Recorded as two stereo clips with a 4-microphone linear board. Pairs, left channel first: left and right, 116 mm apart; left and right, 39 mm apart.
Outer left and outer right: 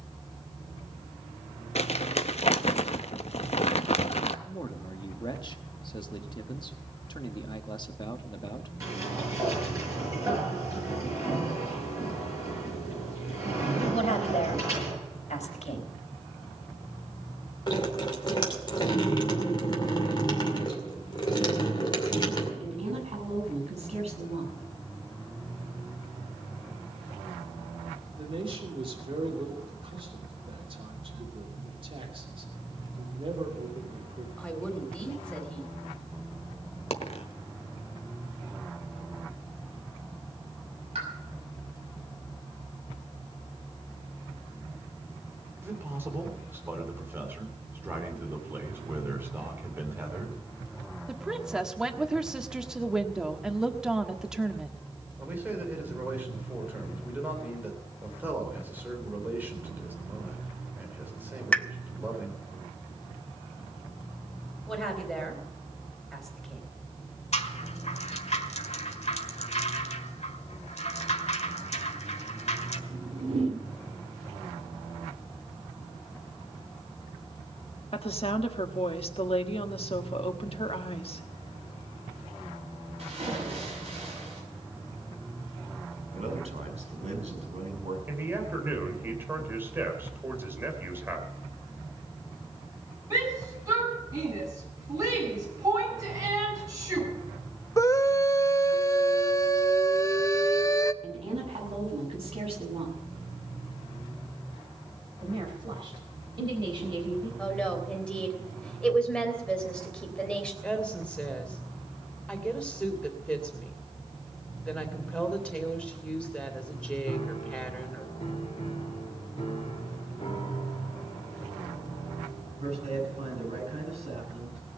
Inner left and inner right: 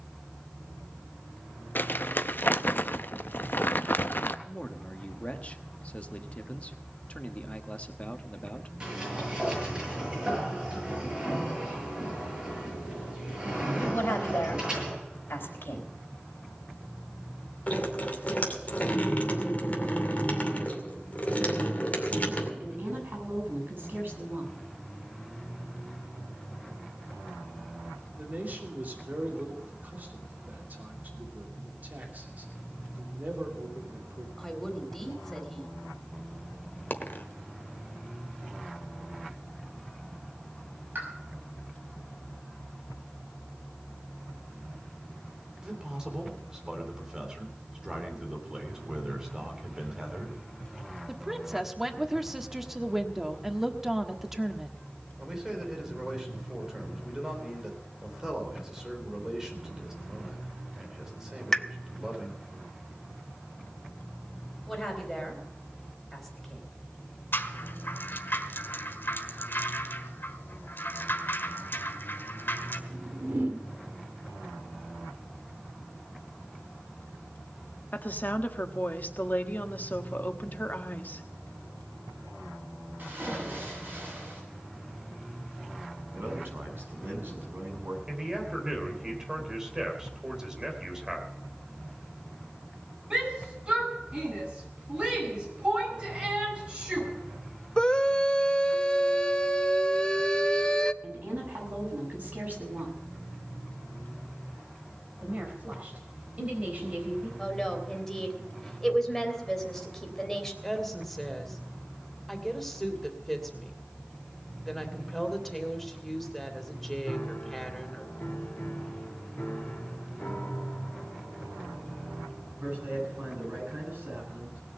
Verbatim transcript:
"Mortimer, you wretch," says Lady Tippins, turning the eyeglass about and about. "What have you there?" asked the king. And Aunt Pavlovna could scarcely walk. The nation was very little accustomed at that time to the burden of taxes, and never openly put... "I would indeed," said he. "Is it possible?" sputtered the professor, striding through the place where their stock had been tethered. The princess went with her sisters to the window and looked on at the tournament. When we say that it is in relation to four terms, we do not mean that Othello has a certain relation to Desdemona and has the same relation to loving. "What have you there?" asked the king. At the sound of her voice, the lady on the sofa opened her eyes. At other times, the wind was running work. In the afternoon, he turned his steps towards his nephew's house. "Mister Enos, please point and shoot." And Anna Pavlovna could scarcely walk. The mayor flushed. Indignation made me weep. "Oh no, indeed. It was men's business to keep the nation." Edison says, "I get a suit that fits me. Then I compel the tailors to use that as a jig or pattern or..." First they had to find the right kind of sapling,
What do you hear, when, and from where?
1.8 s crumpling: 65° left (ahead or behind), 0.6 m
4.5 s a man speaking: 40° left (ahead or behind), 1.2 m
8.8 s a sliding door: 30° right (ahead or behind), 8.5 m
13.9 s a woman speaking: 70° left (ahead or behind), 4 m
17.7 s dripping: 40° left (ahead or behind), 2.5 m
22.6 s a woman speaking: 65° right (ahead or behind), 7.5 m
28.2 s a man speaking: 50° right (ahead or behind), 3 m
34.4 s a woman speaking: 5° left (ahead or behind), 3 m
36.9 s a dropped coin: 60° left (ahead or behind), 1.2 m
41.0 s a pop: 60° right (ahead or behind), 5.5 m
45.6 s a man speaking: 20° right (ahead or behind), 3 m
51.1 s a woman speaking: 5° right (ahead or behind), 1.4 m
55.2 s a man speaking: 15° right (ahead or behind), 4 m
61.5 s a pop: 10° left (ahead or behind), 0.7 m
64.7 s a woman speaking: centre (ahead or behind), 5 m
67.3 s a rattle: 65° left (ahead or behind), 1.5 m
72.9 s a whoosh: 70° right (ahead or behind), 1.4 m
77.9 s a woman speaking: 55° left (ahead or behind), 1.3 m
83.0 s a splash: 55° right (ahead or behind), 7.5 m
86.1 s a man speaking: 65° right (ahead or behind), 6.5 m
88.1 s a man speaking: 20° right (ahead or behind), 3 m
93.1 s a shout: 30° right (ahead or behind), 9 m
97.8 s a scream: 25° left (ahead or behind), 0.6 m
101.0 s a woman speaking: 55° right (ahead or behind), 7.5 m
105.2 s a woman speaking: 40° right (ahead or behind), 3.5 m
107.4 s a woman speaking: 10° left (ahead or behind), 3 m
110.6 s a woman speaking: 10° left (ahead or behind), 2.5 m
117.1 s a piano: 55° left (ahead or behind), 3 m
122.6 s a man speaking: 65° right (ahead or behind), 7.5 m